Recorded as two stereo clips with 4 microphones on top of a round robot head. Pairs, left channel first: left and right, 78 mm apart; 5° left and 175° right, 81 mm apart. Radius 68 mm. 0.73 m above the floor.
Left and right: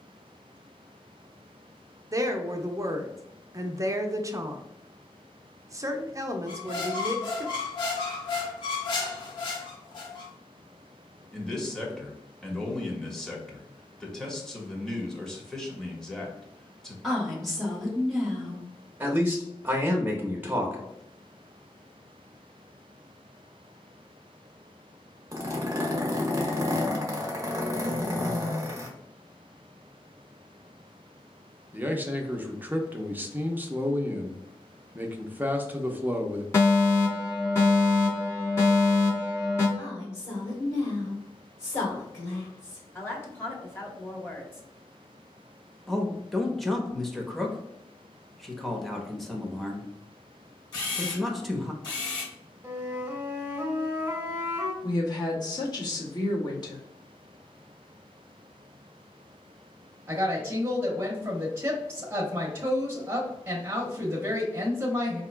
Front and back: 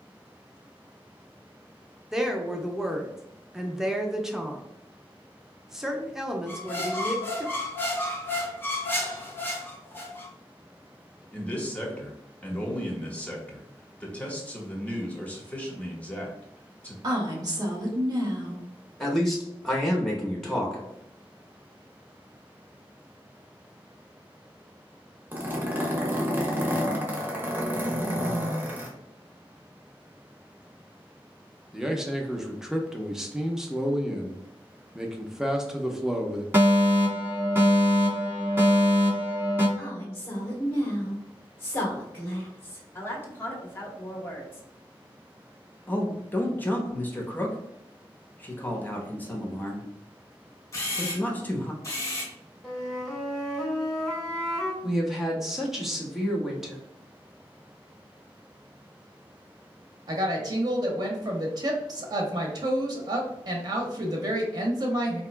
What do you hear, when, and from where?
2.1 s a woman speaking: 95° right, 0.6 m
6.5 s a squeak: 70° left, 0.9 m
11.3 s a man speaking: 25° left, 1.1 m
17.0 s a woman speaking: 175° left, 1.3 m
19.0 s a man speaking: 75° right, 0.8 m
25.3 s a zipper: 120° right, 0.8 m
31.7 s a man speaking: 100° right, 0.6 m
36.5 s a fire alarm: 130° left, 1.9 m
39.8 s a woman speaking: 65° left, 1.5 m
43.0 s a woman speaking: 50° left, 1.2 m
45.9 s a man speaking: 5° left, 0.8 m
50.7 s a camera shutter: 55° left, 1.7 m
52.6 s a flute: 70° right, 0.9 m
54.8 s a woman speaking: 100° left, 1.3 m
60.1 s a woman speaking: 150° right, 0.8 m